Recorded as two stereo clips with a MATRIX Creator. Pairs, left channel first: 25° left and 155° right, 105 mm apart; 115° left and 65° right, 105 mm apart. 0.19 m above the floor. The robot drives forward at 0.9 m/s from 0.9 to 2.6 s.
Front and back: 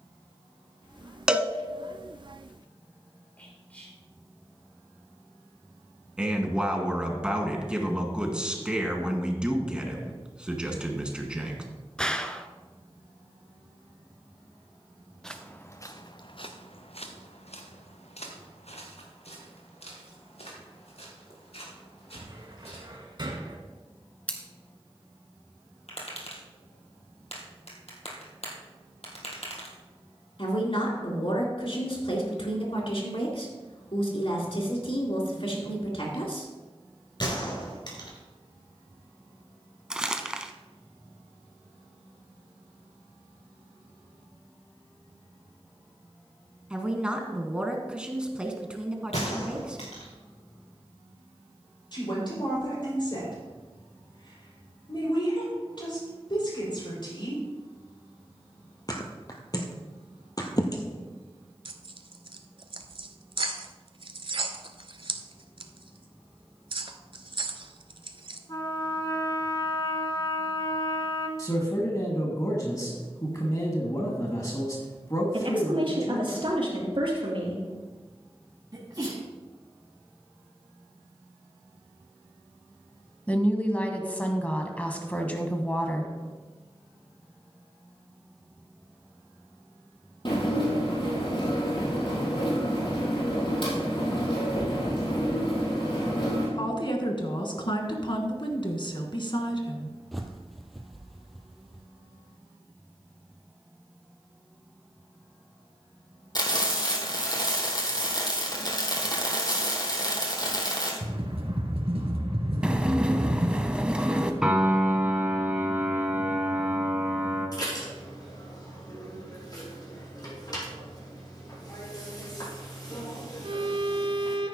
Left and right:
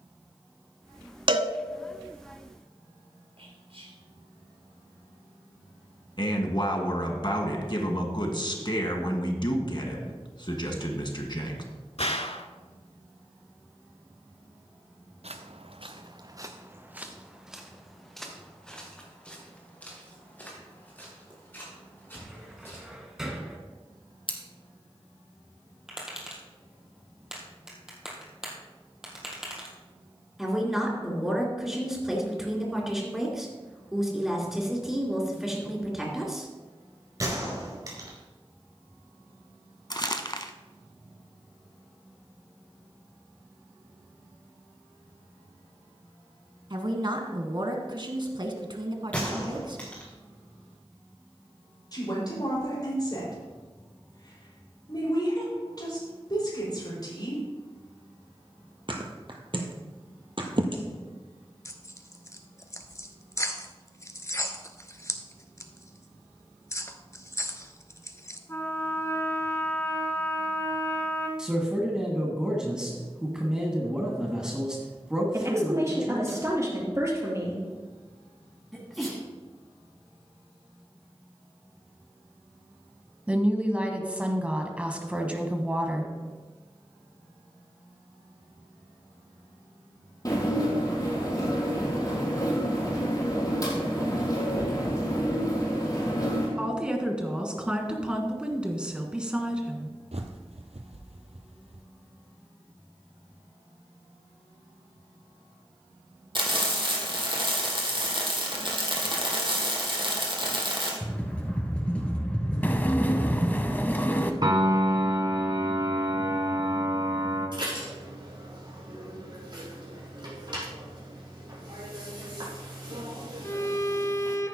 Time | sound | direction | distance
1.3 | a cowbell | 75° right | 0.6 m
3.4 | whispering | 55° right | 4 m
6.2 | a man speaking | 125° left | 1.7 m
12.0 | a gunshot | 105° left | 0.6 m
15.2 | footsteps | 60° right | 1.1 m
22.1 | a cupboard door | 150° right | 1.7 m
24.3 | scissors | 95° left | 1.5 m
25.9 | tapping | 15° left | 2.5 m
30.4 | a woman speaking | 20° left | 3 m
37.2 | a gunshot | 15° right | 4 m
39.9 | crumpling | 125° left | 0.8 m
46.7 | a woman speaking | 80° right | 1.5 m
49.1 | a gunshot | 35° left | 3.5 m
51.9 | a woman speaking | 65° left | 5.5 m
58.9 | a thud | 30° right | 1.5 m
61.6 | tearing paper | 170° left | 0.8 m
68.5 | a trumpet | 55° left | 1.1 m
71.4 | a man speaking | 10° left | 1.6 m
75.3 | a woman speaking | 125° right | 3.5 m
78.7 | a sneeze | 155° right | 1.8 m
83.3 | a woman speaking | 20° right | 1.1 m
90.2 | dishes clattering | 60° left | 4.5 m
96.6 | a woman speaking | 10° left | 1.6 m
100.1 | a bird | 65° right | 1.1 m
106.3 | frying | 30° right | 2.5 m
111.0 | a rattle | 170° right | 2 m
112.6 | dishes clattering | 145° left | 0.7 m
114.4 | a piano | 80° right | 1.2 m
117.5 | dishes clattering | 25° right | 5 m
123.4 | a violin | 175° left | 0.6 m